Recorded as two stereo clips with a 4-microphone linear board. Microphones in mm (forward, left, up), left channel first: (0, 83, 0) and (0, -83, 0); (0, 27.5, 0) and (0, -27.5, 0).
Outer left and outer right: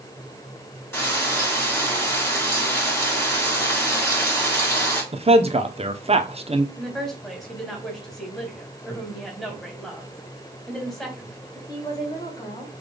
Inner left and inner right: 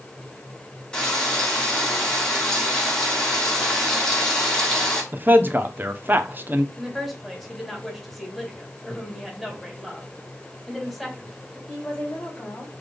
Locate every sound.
0.9 s frying: 15° left (ahead or behind), 3.5 m
5.1 s a man speaking: 35° right (ahead or behind), 0.8 m
6.8 s a woman speaking: centre (ahead or behind), 2 m
11.7 s a woman speaking: 25° left (ahead or behind), 1.6 m